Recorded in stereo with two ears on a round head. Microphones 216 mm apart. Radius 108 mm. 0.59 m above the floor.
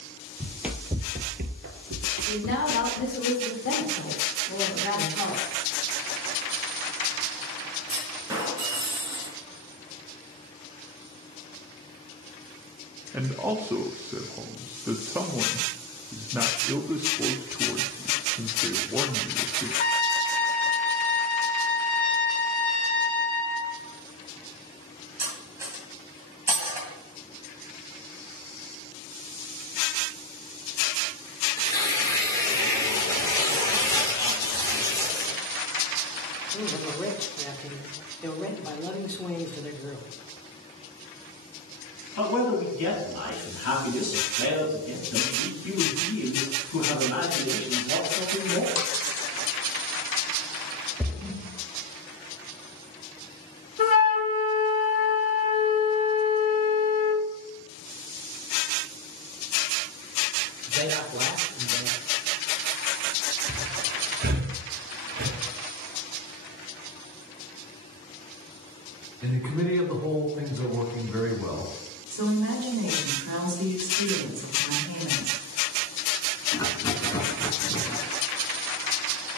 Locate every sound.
0.4 s running footsteps: 5° left (ahead or behind), 1.0 m; by 3.1 s 65° right (ahead or behind), 1.7 m
2.3 s a woman speaking: 45° left (ahead or behind), 1.5 m
7.9 s a clunk: 10° right (ahead or behind), 3 m
13.1 s a man speaking: 10° right (ahead or behind), 0.6 m
19.8 s a trumpet: 35° left (ahead or behind), 1.3 m
25.2 s cutlery clinking: 10° right (ahead or behind), 2.5 m
31.6 s tearing paper: 15° left (ahead or behind), 2 m
36.5 s a man speaking: 10° left (ahead or behind), 1.2 m
42.2 s a man speaking: 65° left (ahead or behind), 4 m
48.8 s a dropped coin: 75° left (ahead or behind), 3.5 m
51.0 s a splash: 5° right (ahead or behind), 0.9 m
53.8 s a flute: 35° left (ahead or behind), 1.0 m
60.7 s a man speaking: 40° right (ahead or behind), 1.5 m
63.5 s breathing: 40° right (ahead or behind), 0.6 m
69.2 s a man speaking: 5° left (ahead or behind), 4 m
72.1 s a woman speaking: 65° right (ahead or behind), 2.5 m
76.5 s a rattle: 15° left (ahead or behind), 1.3 m